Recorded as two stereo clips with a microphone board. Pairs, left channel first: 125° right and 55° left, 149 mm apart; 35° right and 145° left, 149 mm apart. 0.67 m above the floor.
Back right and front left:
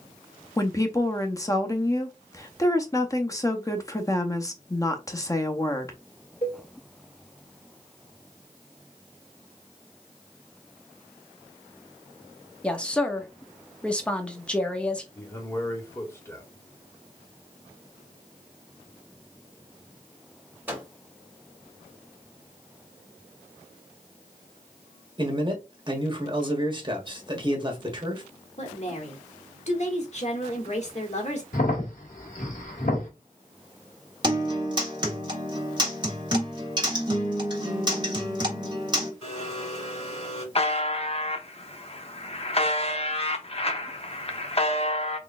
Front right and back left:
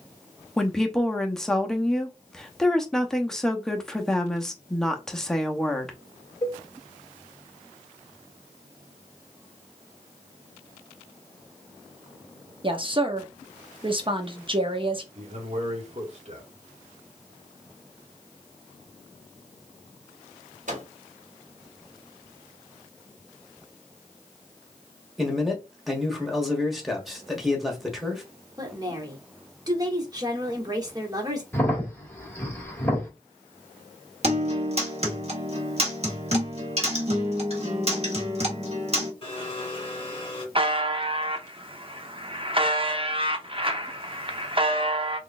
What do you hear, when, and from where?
0.6 s a woman speaking: 115° right, 0.6 m
6.4 s a cowbell: 100° right, 1.4 m
12.6 s a woman speaking: 155° left, 0.8 m
15.2 s a man speaking: 165° left, 1.3 m
20.7 s a microwave: 130° left, 1.6 m
25.2 s a man speaking: 55° left, 1.3 m
28.6 s a woman speaking: 155° right, 1.4 m
31.5 s a crack: 110° right, 1.7 m
34.2 s a guitar: 110° left, 1.2 m
39.2 s a blender: 80° right, 1.7 m
40.5 s a buzzer: 165° right, 0.6 m